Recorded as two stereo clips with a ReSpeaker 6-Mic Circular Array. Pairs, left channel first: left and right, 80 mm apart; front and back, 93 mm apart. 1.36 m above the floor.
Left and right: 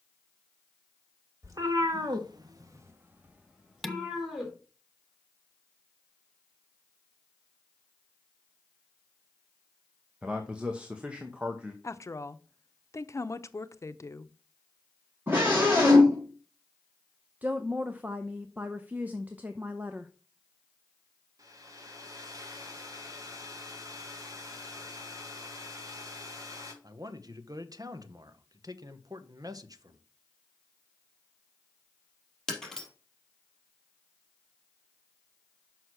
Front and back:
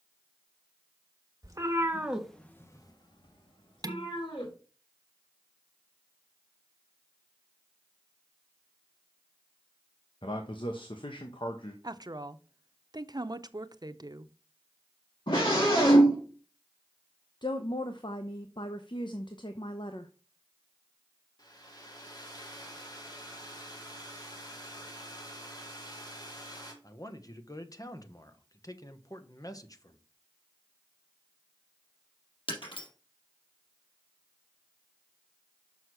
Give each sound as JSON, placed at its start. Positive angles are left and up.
{"t": 1.4, "sound": "a cat meowing", "azimuth_deg": -130, "distance_m": 1.5}
{"t": 3.8, "sound": "dishes clattering", "azimuth_deg": 175, "distance_m": 0.6}
{"t": 10.2, "sound": "a man speaking", "azimuth_deg": -15, "distance_m": 0.9}
{"t": 11.8, "sound": "a woman speaking", "azimuth_deg": 140, "distance_m": 0.5}
{"t": 15.3, "sound": "a scream", "azimuth_deg": -25, "distance_m": 2.5}
{"t": 17.4, "sound": "a woman speaking", "azimuth_deg": -20, "distance_m": 0.7}
{"t": 21.4, "sound": "a hair dryer", "azimuth_deg": -45, "distance_m": 1.7}
{"t": 26.8, "sound": "a man speaking", "azimuth_deg": -50, "distance_m": 0.9}
{"t": 32.5, "sound": "breaking glass", "azimuth_deg": 5, "distance_m": 3.5}